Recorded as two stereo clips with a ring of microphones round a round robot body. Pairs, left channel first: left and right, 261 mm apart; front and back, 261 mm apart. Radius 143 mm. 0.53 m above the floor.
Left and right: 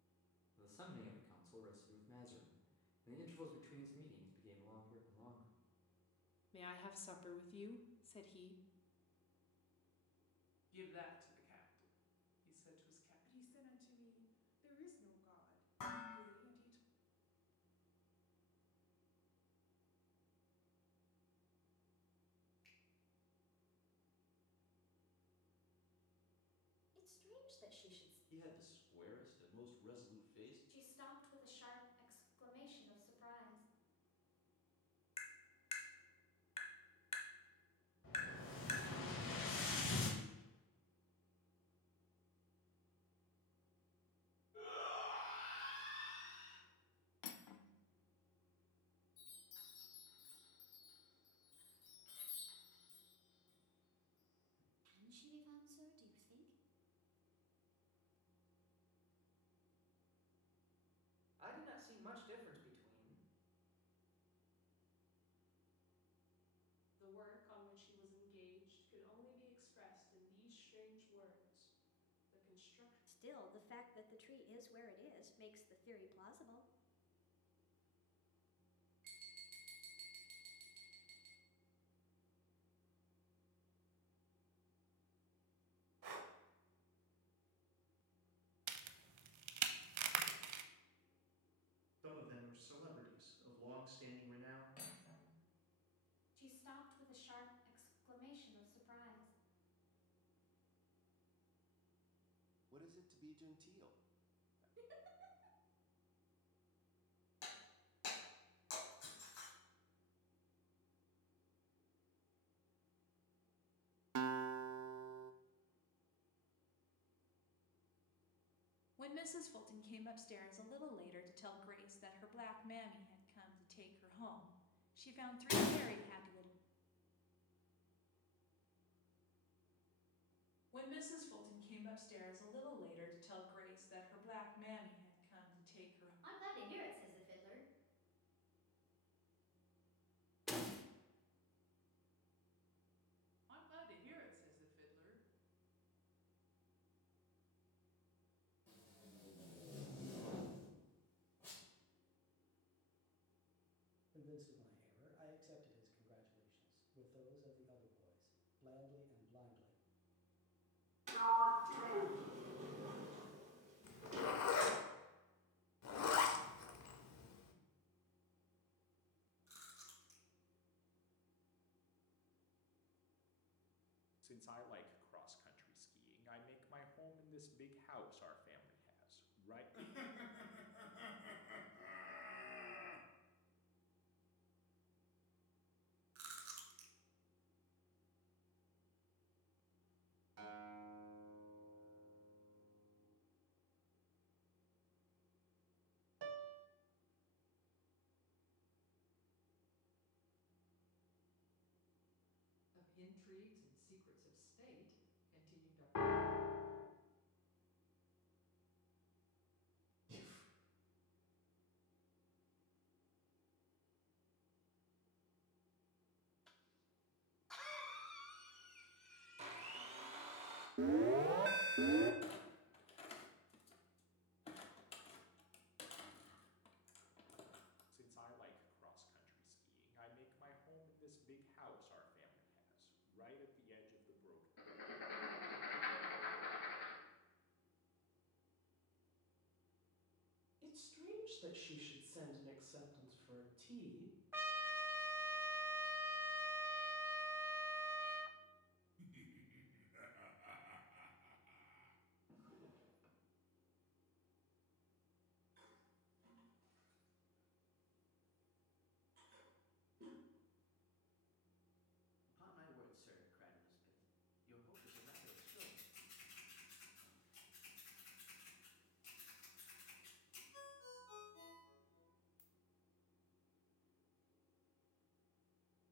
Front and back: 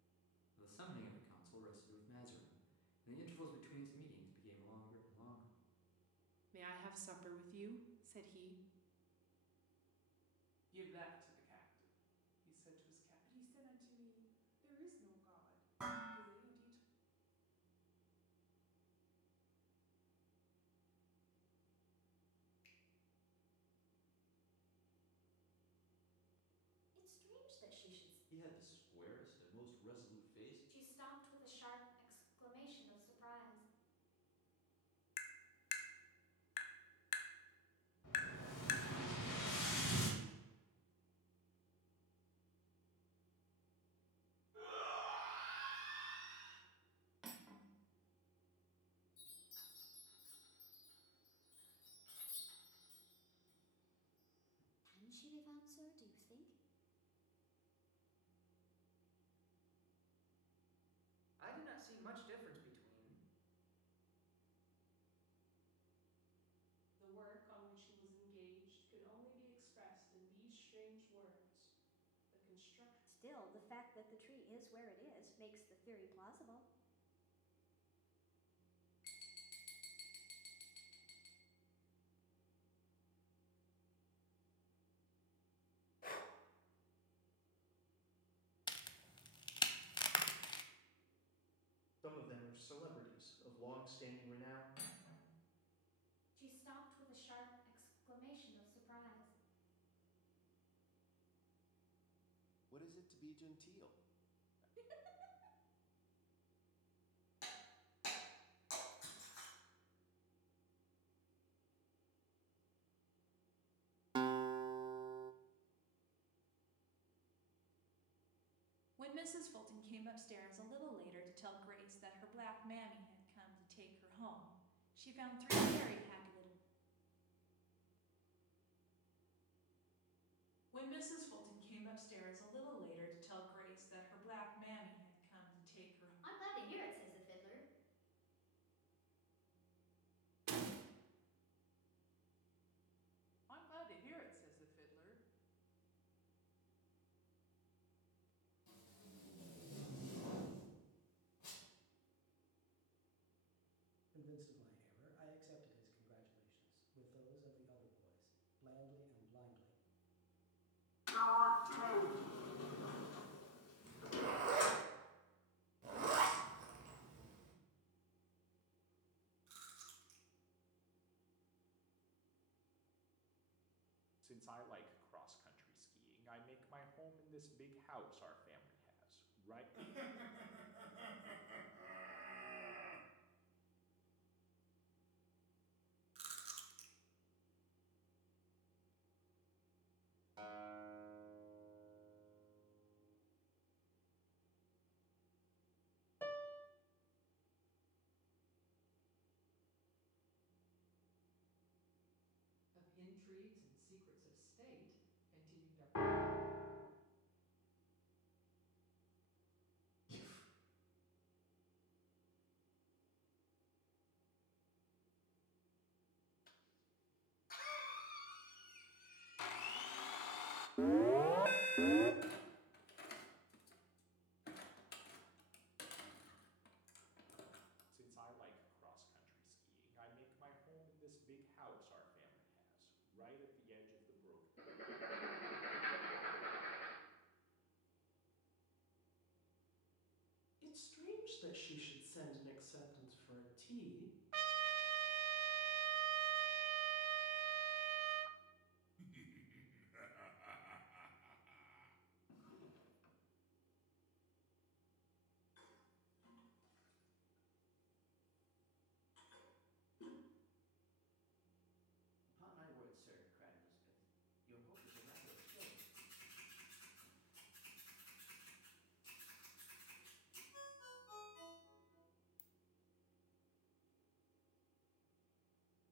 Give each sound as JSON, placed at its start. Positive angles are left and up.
{"t": 0.6, "sound": "a man speaking", "azimuth_deg": 15, "distance_m": 1.2}
{"t": 6.5, "sound": "a woman speaking", "azimuth_deg": 145, "distance_m": 0.8}
{"t": 10.7, "sound": "a woman speaking", "azimuth_deg": 105, "distance_m": 3.0}
{"t": 13.2, "sound": "a woman speaking", "azimuth_deg": 110, "distance_m": 1.6}
{"t": 15.8, "sound": "dishes clattering", "azimuth_deg": 95, "distance_m": 3.0}
{"t": 22.6, "sound": "a finger snap", "azimuth_deg": 0, "distance_m": 1.7}
{"t": 26.9, "sound": "a woman speaking", "azimuth_deg": 180, "distance_m": 2.5}
{"t": 28.3, "sound": "a man speaking", "azimuth_deg": 50, "distance_m": 1.3}
{"t": 30.7, "sound": "a woman speaking", "azimuth_deg": 40, "distance_m": 2.0}
{"t": 35.2, "sound": "tapping", "azimuth_deg": 20, "distance_m": 0.6}
{"t": 38.0, "sound": "an explosion", "azimuth_deg": 40, "distance_m": 1.5}
{"t": 44.5, "sound": "a shout", "azimuth_deg": 145, "distance_m": 3.5}
{"t": 47.2, "sound": "cutlery clinking", "azimuth_deg": 90, "distance_m": 0.7}
{"t": 49.2, "sound": "a chime", "azimuth_deg": 45, "distance_m": 2.5}
{"t": 54.9, "sound": "a woman speaking", "azimuth_deg": -75, "distance_m": 1.0}
{"t": 61.4, "sound": "a man speaking", "azimuth_deg": -150, "distance_m": 2.0}
{"t": 67.0, "sound": "a woman speaking", "azimuth_deg": 120, "distance_m": 2.0}
{"t": 73.1, "sound": "a woman speaking", "azimuth_deg": 75, "distance_m": 0.8}
{"t": 79.0, "sound": "tapping", "azimuth_deg": -30, "distance_m": 1.3}
{"t": 86.0, "sound": "breathing", "azimuth_deg": -60, "distance_m": 0.7}
{"t": 88.7, "sound": "a crack", "azimuth_deg": -70, "distance_m": 0.5}
{"t": 92.0, "sound": "a man speaking", "azimuth_deg": -70, "distance_m": 1.6}
{"t": 94.8, "sound": "cutlery clinking", "azimuth_deg": 25, "distance_m": 1.6}
{"t": 96.4, "sound": "a woman speaking", "azimuth_deg": 60, "distance_m": 3.0}
{"t": 102.7, "sound": "a man speaking", "azimuth_deg": -45, "distance_m": 0.6}
{"t": 104.8, "sound": "a giggle", "azimuth_deg": -130, "distance_m": 1.4}
{"t": 107.4, "sound": "breaking glass", "azimuth_deg": 45, "distance_m": 3.5}
{"t": 114.2, "sound": "a guitar", "azimuth_deg": -110, "distance_m": 0.5}
{"t": 119.0, "sound": "a woman speaking", "azimuth_deg": 135, "distance_m": 0.9}
{"t": 125.5, "sound": "a door slam", "azimuth_deg": 100, "distance_m": 3.0}
{"t": 130.7, "sound": "a woman speaking", "azimuth_deg": 35, "distance_m": 2.5}
{"t": 136.2, "sound": "a woman speaking", "azimuth_deg": -40, "distance_m": 2.5}
{"t": 140.5, "sound": "a door slam", "azimuth_deg": 180, "distance_m": 1.2}
{"t": 143.5, "sound": "a woman speaking", "azimuth_deg": -75, "distance_m": 1.3}
{"t": 148.7, "sound": "tape being pulled", "azimuth_deg": 10, "distance_m": 2.5}
{"t": 154.1, "sound": "a man speaking", "azimuth_deg": -165, "distance_m": 2.5}
{"t": 161.1, "sound": "a sliding door", "azimuth_deg": -25, "distance_m": 0.7}
{"t": 163.8, "sound": "a zipper", "azimuth_deg": 115, "distance_m": 1.1}
{"t": 169.5, "sound": "chewing", "azimuth_deg": -170, "distance_m": 3.0}
{"t": 174.2, "sound": "a man speaking", "azimuth_deg": 95, "distance_m": 0.8}
{"t": 179.7, "sound": "laughter", "azimuth_deg": 120, "distance_m": 1.7}
{"t": 186.2, "sound": "chewing", "azimuth_deg": -110, "distance_m": 1.3}
{"t": 190.4, "sound": "a guitar", "azimuth_deg": -110, "distance_m": 1.5}
{"t": 196.2, "sound": "a piano", "azimuth_deg": -80, "distance_m": 0.7}
{"t": 202.7, "sound": "a woman speaking", "azimuth_deg": 115, "distance_m": 2.5}
{"t": 205.9, "sound": "a piano", "azimuth_deg": 45, "distance_m": 0.7}
{"t": 210.1, "sound": "breathing", "azimuth_deg": -40, "distance_m": 2.5}
{"t": 216.5, "sound": "a cough", "azimuth_deg": 5, "distance_m": 0.7}
{"t": 219.4, "sound": "a blender", "azimuth_deg": -20, "distance_m": 0.5}
{"t": 220.8, "sound": "an alarm", "azimuth_deg": -80, "distance_m": 0.7}
{"t": 222.2, "sound": "a clunk", "azimuth_deg": 30, "distance_m": 0.7}
{"t": 227.9, "sound": "a man speaking", "azimuth_deg": 125, "distance_m": 1.4}
{"t": 234.6, "sound": "writing", "azimuth_deg": 70, "distance_m": 2.0}
{"t": 240.6, "sound": "a woman speaking", "azimuth_deg": -20, "distance_m": 2.0}
{"t": 244.3, "sound": "a trumpet", "azimuth_deg": -170, "distance_m": 0.6}
{"t": 249.0, "sound": "laughter", "azimuth_deg": -100, "distance_m": 1.2}
{"t": 252.3, "sound": "a drawer", "azimuth_deg": -10, "distance_m": 0.9}
{"t": 255.6, "sound": "a toilet flushing", "azimuth_deg": -30, "distance_m": 1.6}
{"t": 262.3, "sound": "a man speaking", "azimuth_deg": 115, "distance_m": 3.0}
{"t": 264.7, "sound": "scissors", "azimuth_deg": 75, "distance_m": 3.5}
{"t": 270.5, "sound": "a ringtone", "azimuth_deg": 35, "distance_m": 3.0}
{"t": 272.4, "sound": "a ringtone", "azimuth_deg": 5, "distance_m": 0.5}